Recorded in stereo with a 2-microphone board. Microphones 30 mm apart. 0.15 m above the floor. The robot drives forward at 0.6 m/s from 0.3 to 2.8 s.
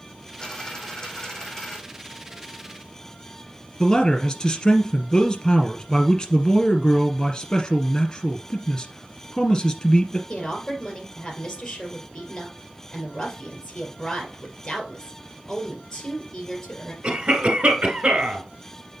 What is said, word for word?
The latter has to strengthen those powers by which the boy or girl, by special natural fitness, promises to be... He had offered money to have Mister Sherwood beaten up, and the ruffians he had bribed were doubtless only too eager to earn.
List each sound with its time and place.
0.4 s a dropped coin: 25° left (ahead or behind), 1.6 m; by 1.8 s 15° left (ahead or behind), 2.5 m
3.8 s a man speaking: 25° left (ahead or behind), 1.3 m
10.3 s a woman speaking: 20° left (ahead or behind), 3 m
17.0 s a cough: 55° right (ahead or behind), 2.0 m